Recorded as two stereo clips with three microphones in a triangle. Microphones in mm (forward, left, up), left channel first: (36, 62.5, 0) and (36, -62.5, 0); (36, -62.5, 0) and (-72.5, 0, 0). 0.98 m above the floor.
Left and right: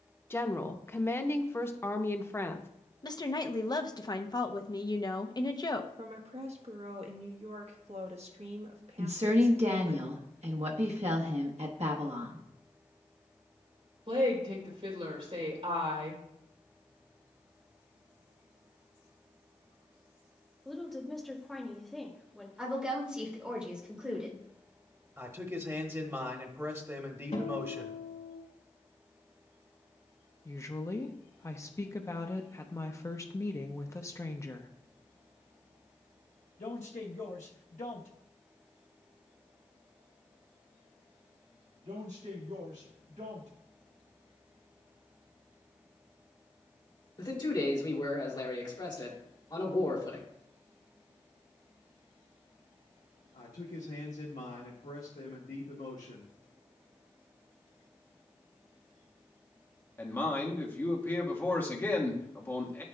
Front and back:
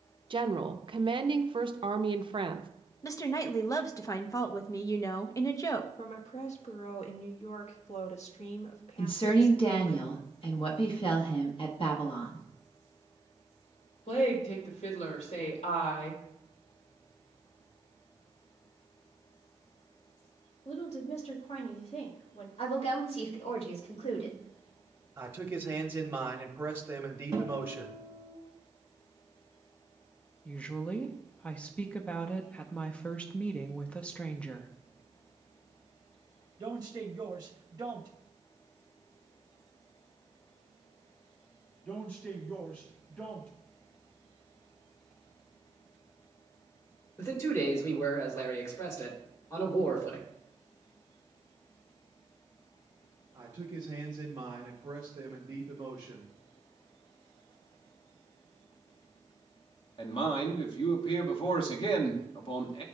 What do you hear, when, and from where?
0.3 s a woman speaking: 150° left, 0.6 m
3.0 s a woman speaking: 30° left, 0.7 m
6.0 s a woman speaking: 60° right, 1.3 m
9.0 s a woman speaking: 70° right, 0.9 m
14.1 s a woman speaking: 50° right, 3.5 m
20.6 s a woman speaking: straight ahead, 1.6 m
22.6 s a woman speaking: 10° right, 3 m
25.2 s a man speaking: 150° right, 1.0 m
27.3 s a guitar: 90° left, 2.5 m
30.4 s a woman speaking: 45° left, 0.7 m
36.6 s a man speaking: 95° left, 1.0 m
41.8 s a man speaking: 110° right, 1.6 m
47.2 s a man speaking: 35° left, 3 m
53.3 s a man speaking: 95° left, 1.2 m
60.0 s a man speaking: 15° left, 1.5 m